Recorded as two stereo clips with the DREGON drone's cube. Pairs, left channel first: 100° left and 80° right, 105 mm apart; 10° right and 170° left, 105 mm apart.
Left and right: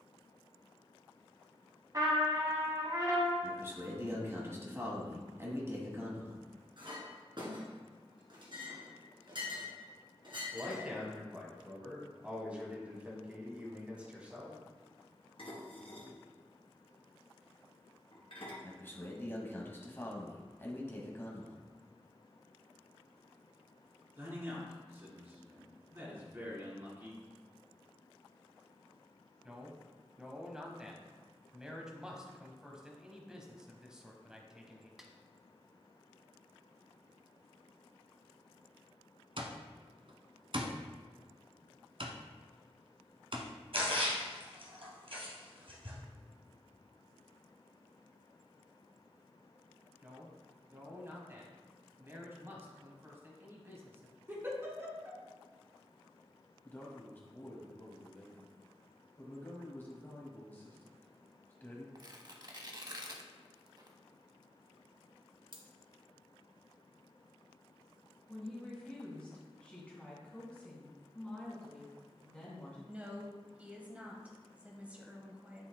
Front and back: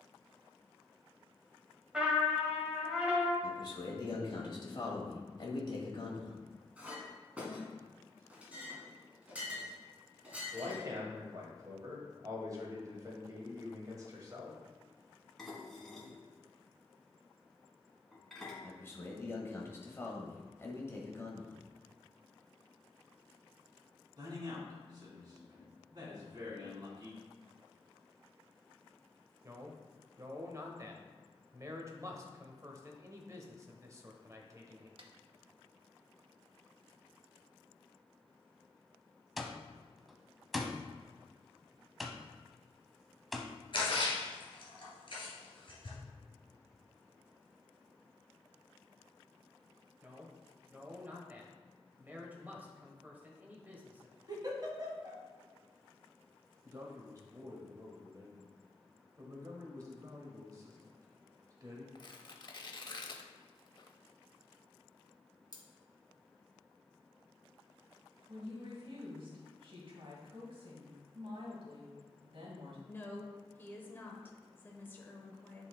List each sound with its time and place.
1.9 s a trumpet: 115° right, 1.6 m
3.4 s a man speaking: 25° right, 1.3 m
6.8 s a clink: 115° right, 1.9 m
10.5 s a man speaking: 150° right, 1.8 m
15.4 s dishes clattering: 75° left, 1.8 m
18.6 s a man speaking: 40° left, 1.2 m
24.2 s a man speaking: 140° right, 2.5 m
29.4 s a man speaking: 160° right, 1.0 m
35.0 s a snare drum: 165° right, 0.7 m
39.4 s an alarm clock: 100° right, 0.8 m
43.7 s a splash: 55° right, 2.5 m
50.0 s a man speaking: 130° right, 1.6 m
54.3 s a giggle: 145° right, 1.3 m
56.6 s a man speaking: 155° left, 1.3 m
62.0 s tearing paper: 45° right, 0.7 m
65.5 s cutlery clinking: 60° right, 1.0 m
68.3 s a woman speaking: 175° left, 2.5 m
72.9 s a woman speaking: 35° right, 1.0 m